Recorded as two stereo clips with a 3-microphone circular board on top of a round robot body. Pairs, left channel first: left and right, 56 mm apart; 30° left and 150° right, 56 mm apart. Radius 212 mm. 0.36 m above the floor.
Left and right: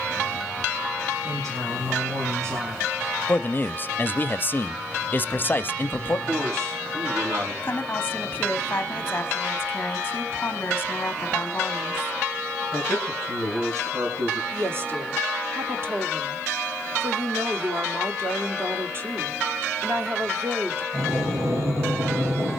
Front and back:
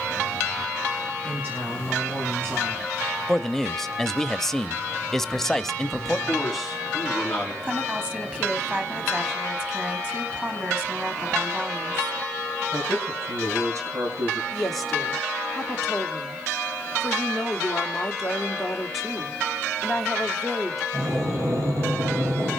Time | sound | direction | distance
1.2 | a woman speaking | 100° right | 5 m
3.3 | a man speaking | 110° left | 1.0 m
6.3 | a man speaking | 60° right | 5 m
7.6 | a woman speaking | 145° left | 1.8 m
12.7 | a man speaking | 120° right | 6.5 m
14.5 | a woman speaking | 55° right | 2.5 m
20.9 | breathing | 125° right | 5.5 m